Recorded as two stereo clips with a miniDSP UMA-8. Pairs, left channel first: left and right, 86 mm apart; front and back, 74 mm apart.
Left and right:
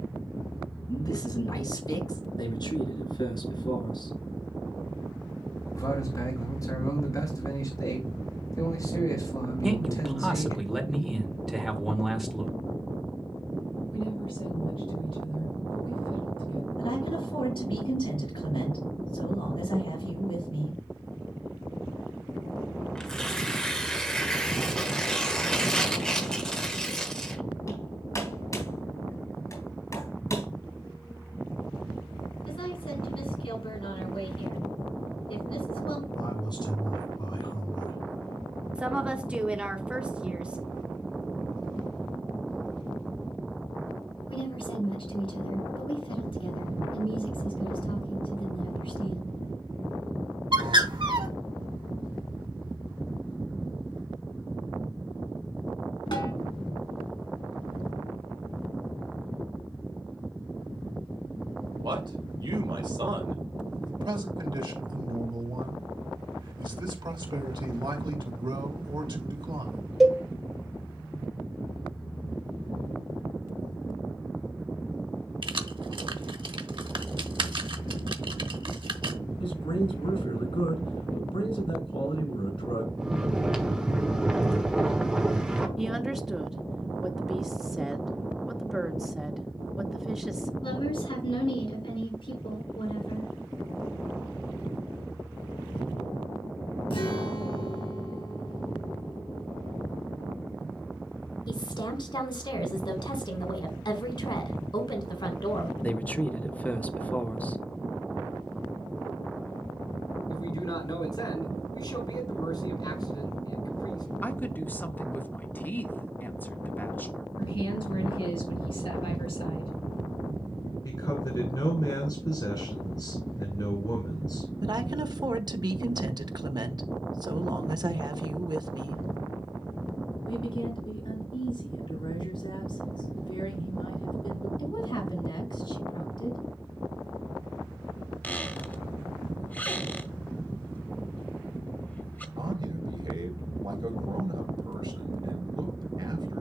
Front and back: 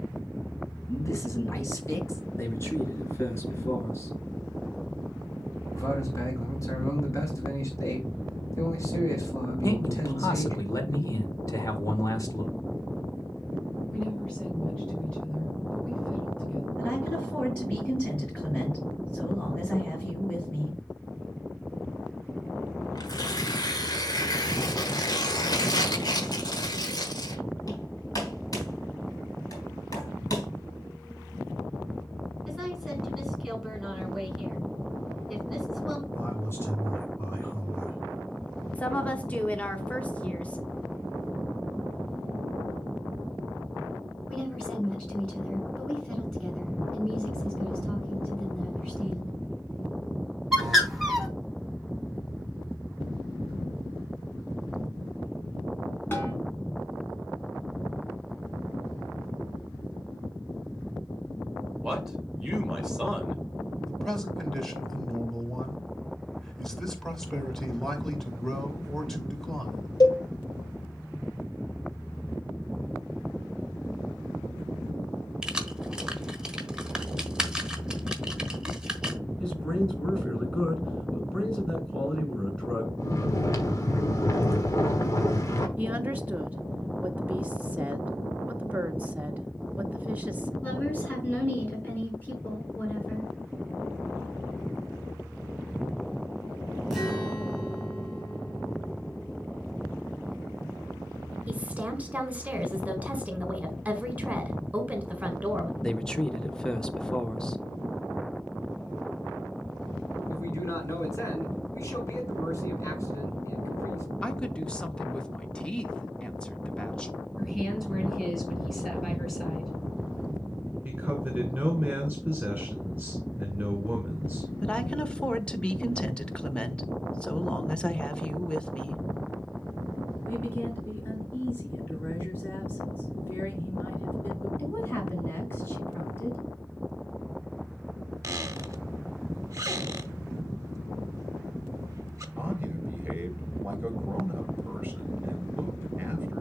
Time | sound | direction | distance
0.9 | a man speaking | 50° left | 3 m
2.3 | a man speaking | 55° left | 5.5 m
5.8 | a man speaking | 45° left | 3.5 m
9.6 | a man speaking | 5° right | 1.9 m
13.9 | a woman speaking | 75° left | 3.5 m
16.8 | a woman speaking | 75° left | 6 m
22.9 | tearing paper | 5° left | 1.5 m
27.7 | hammering | 35° left | 3.5 m
32.5 | a woman speaking | 85° left | 5 m
36.1 | a man speaking | 55° left | 5.5 m
38.8 | a woman speaking | 35° right | 1.0 m
44.3 | a woman speaking | 80° left | 4.5 m
50.5 | a bird | 95° right | 3.5 m
56.1 | a snare drum | 60° left | 3 m
61.8 | a man speaking | 100° right | 2 m
63.9 | a man speaking | 85° right | 2.5 m
70.0 | a cowbell | 5° right | 1.4 m
75.4 | keys jangling | 100° right | 1.3 m
79.4 | a man speaking | 80° left | 4 m
83.0 | snoring | 10° right | 1.4 m
85.8 | a woman speaking | 165° right | 0.7 m
90.6 | a woman speaking | 65° left | 5.5 m
96.9 | a guitar | 90° left | 4.5 m
101.5 | a woman speaking | 110° left | 1.7 m
105.8 | a man speaking | 55° left | 0.7 m
110.3 | a man speaking | 50° left | 4 m
114.2 | a woman speaking | 55° left | 1.0 m
117.4 | a woman speaking | 85° left | 6 m
120.8 | a man speaking | 110° left | 1.9 m
124.6 | a woman speaking | 75° right | 1.1 m
130.2 | a woman speaking | 65° left | 5 m
134.6 | a woman speaking | 60° left | 3.5 m
138.2 | a squeak | 155° left | 1.0 m
142.3 | a man speaking | 115° right | 3 m